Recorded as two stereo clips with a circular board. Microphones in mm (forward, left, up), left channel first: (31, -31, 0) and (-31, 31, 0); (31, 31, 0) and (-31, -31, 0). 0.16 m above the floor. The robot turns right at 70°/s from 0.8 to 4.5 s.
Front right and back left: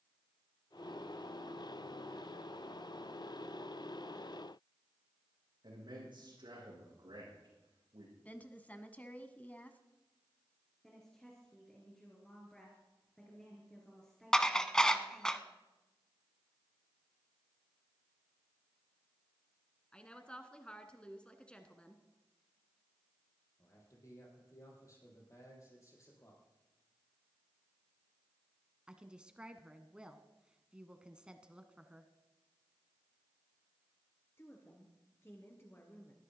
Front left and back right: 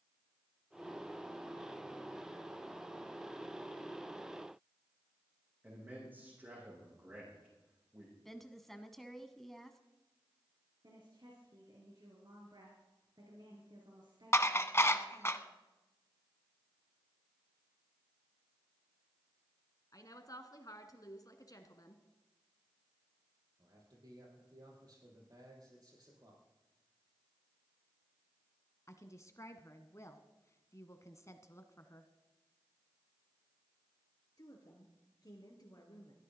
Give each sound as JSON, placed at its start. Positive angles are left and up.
{"t": 5.6, "sound": "a man speaking", "azimuth_deg": 160, "distance_m": 8.0}
{"t": 8.2, "sound": "a woman speaking", "azimuth_deg": -35, "distance_m": 1.0}
{"t": 10.8, "sound": "a woman speaking", "azimuth_deg": -130, "distance_m": 3.5}
{"t": 14.3, "sound": "dishes clattering", "azimuth_deg": 30, "distance_m": 0.8}
{"t": 19.9, "sound": "a woman speaking", "azimuth_deg": 30, "distance_m": 1.6}
{"t": 23.6, "sound": "a man speaking", "azimuth_deg": -95, "distance_m": 5.5}
{"t": 28.9, "sound": "a woman speaking", "azimuth_deg": 60, "distance_m": 1.2}
{"t": 34.4, "sound": "a woman speaking", "azimuth_deg": 15, "distance_m": 3.5}